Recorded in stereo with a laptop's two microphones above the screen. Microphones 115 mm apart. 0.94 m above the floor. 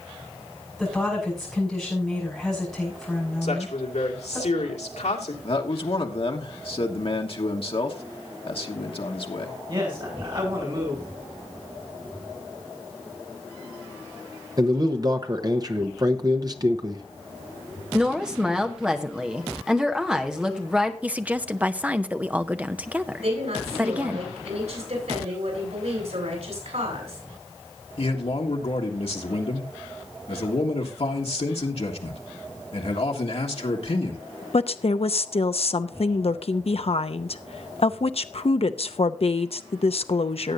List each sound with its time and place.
0.8 s a woman speaking: centre (ahead or behind), 6 m
3.4 s a woman speaking: 80° left, 2.5 m
5.4 s a man speaking: 55° left (ahead or behind), 1.3 m
9.7 s a man speaking: 45° right (ahead or behind), 8 m
14.6 s a man speaking: 35° right (ahead or behind), 1.0 m
17.9 s a woman speaking: 5° right (ahead or behind), 1.0 m
21.0 s a woman speaking: 15° right (ahead or behind), 0.5 m
23.2 s a woman speaking: 85° right, 8 m
28.0 s a man speaking: 60° left (ahead or behind), 1.6 m
34.5 s a woman speaking: 60° left (ahead or behind), 0.6 m